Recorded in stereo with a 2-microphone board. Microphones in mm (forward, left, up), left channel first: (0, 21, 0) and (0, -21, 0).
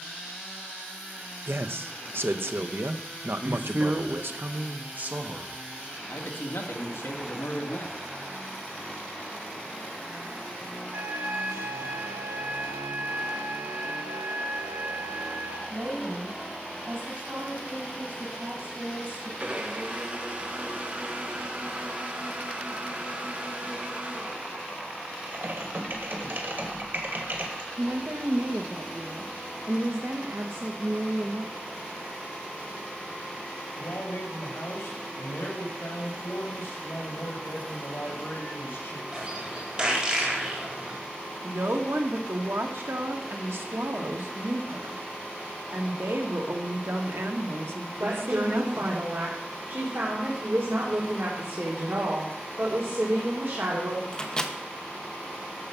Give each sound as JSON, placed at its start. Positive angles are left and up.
{"t": 1.5, "sound": "a man speaking", "side_deg": -65, "distance_m": 0.8}
{"t": 3.4, "sound": "a man speaking", "side_deg": -45, "distance_m": 1.4}
{"t": 6.1, "sound": "a man speaking", "side_deg": 70, "distance_m": 1.7}
{"t": 10.9, "sound": "a trumpet", "side_deg": -75, "distance_m": 1.3}
{"t": 15.7, "sound": "a woman speaking", "side_deg": -65, "distance_m": 6.0}
{"t": 19.4, "sound": "a blender", "side_deg": -30, "distance_m": 1.3}
{"t": 25.3, "sound": "typing on a keyboard", "side_deg": -55, "distance_m": 1.9}
{"t": 27.8, "sound": "a woman speaking", "side_deg": -70, "distance_m": 0.9}
{"t": 33.8, "sound": "a man speaking", "side_deg": 80, "distance_m": 4.0}
{"t": 39.1, "sound": "a bird", "side_deg": -20, "distance_m": 4.0}
{"t": 41.4, "sound": "a woman speaking", "side_deg": -75, "distance_m": 1.7}
{"t": 48.0, "sound": "a woman speaking", "side_deg": -65, "distance_m": 2.5}
{"t": 54.1, "sound": "a microwave", "side_deg": 20, "distance_m": 1.0}